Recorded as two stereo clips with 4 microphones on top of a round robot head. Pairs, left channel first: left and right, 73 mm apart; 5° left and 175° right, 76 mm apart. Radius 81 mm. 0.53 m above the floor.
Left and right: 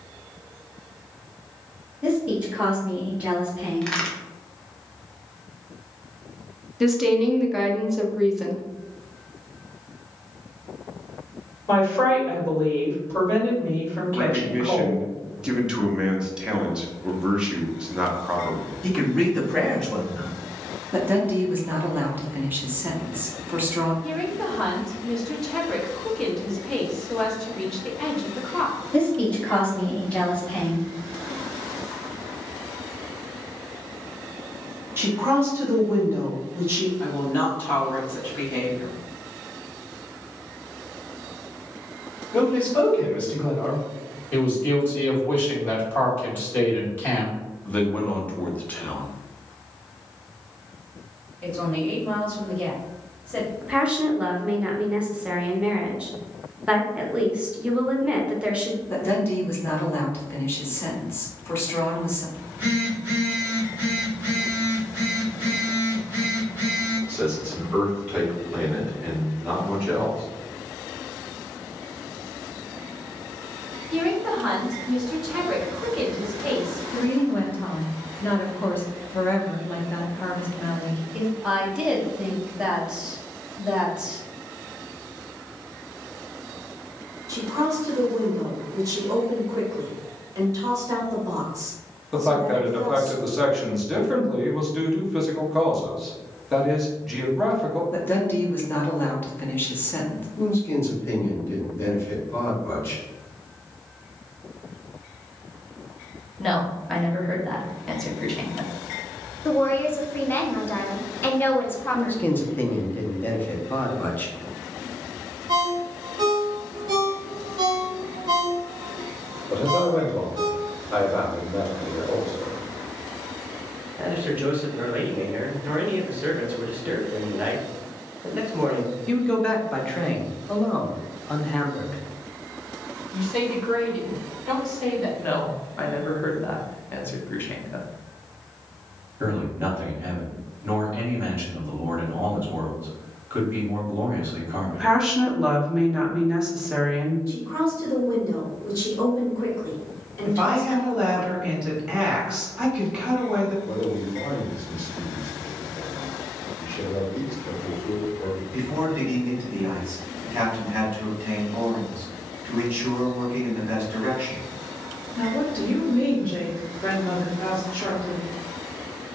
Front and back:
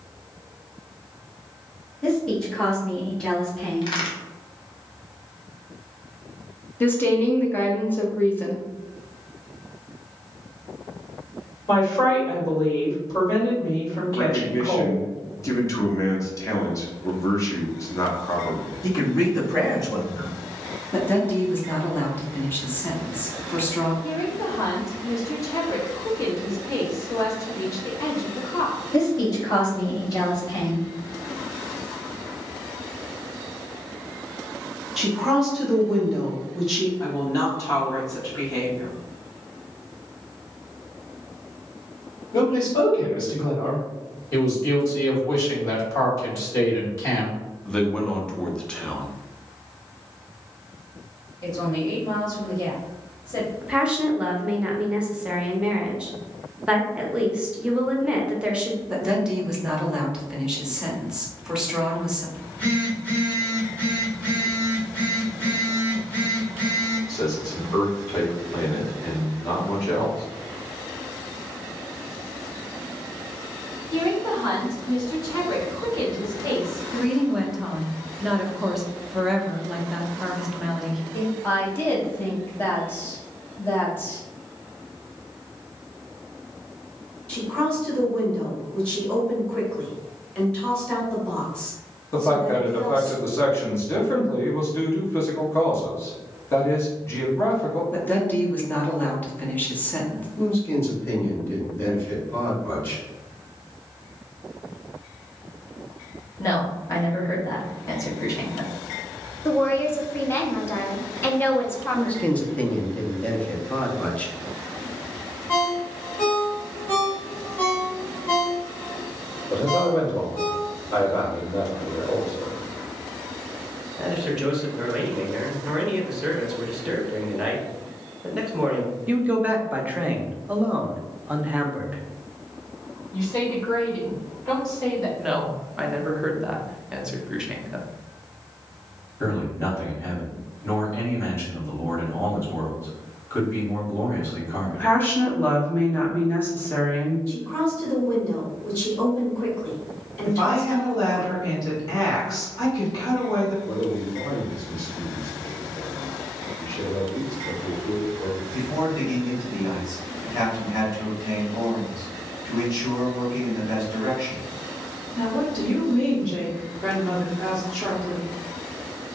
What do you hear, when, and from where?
2.0 s a woman speaking: 60° right, 0.9 m
3.8 s a crack: 10° left, 0.7 m
6.8 s a woman speaking: 10° right, 0.7 m
11.7 s a woman speaking: 35° left, 1.9 m
14.1 s a man speaking: 15° right, 0.9 m
18.8 s a man speaking: 10° left, 1.3 m
20.9 s a woman speaking: 40° right, 0.8 m
24.0 s a woman speaking: 10° left, 1.2 m
28.9 s a woman speaking: 20° left, 1.5 m
35.0 s a woman speaking: 90° right, 1.1 m
37.0 s a woman speaking: 35° left, 1.5 m
42.3 s a man speaking: 20° left, 1.9 m
44.3 s a man speaking: 35° left, 1.9 m
47.6 s a man speaking: 65° left, 0.6 m
51.4 s a woman speaking: 20° left, 1.9 m
53.6 s a woman speaking: 130° right, 0.7 m
58.9 s a woman speaking: 115° left, 1.1 m
62.4 s a phone buzzing: 45° right, 1.5 m
67.1 s a man speaking: 20° right, 1.1 m
73.9 s a woman speaking: 5° right, 1.7 m
76.9 s a woman speaking: 110° left, 0.7 m
81.1 s a woman speaking: 20° right, 0.9 m
87.3 s a woman speaking: 70° right, 1.2 m
92.1 s a man speaking: straight ahead, 1.0 m
97.9 s a woman speaking: 55° left, 0.9 m
100.4 s a man speaking: 50° left, 1.5 m
106.4 s a woman speaking: 5° left, 1.2 m
109.5 s a woman speaking: 50° left, 0.8 m
111.9 s a man speaking: 60° left, 0.6 m
115.5 s a ringtone: 60° right, 0.6 m
119.5 s a man speaking: 10° left, 1.4 m
124.0 s a man speaking: 105° right, 0.8 m
129.1 s a man speaking: 155° left, 0.6 m
133.1 s a woman speaking: 5° right, 1.9 m
135.2 s a woman speaking: 115° left, 0.7 m
139.2 s a man speaking: 35° right, 1.5 m
144.7 s a woman speaking: 15° right, 0.8 m
147.3 s a woman speaking: 40° left, 1.8 m
150.2 s a woman speaking: 10° right, 1.6 m
153.7 s a man speaking: 40° left, 1.8 m
158.5 s a man speaking: 20° right, 1.5 m
165.2 s a woman speaking: 60° left, 1.2 m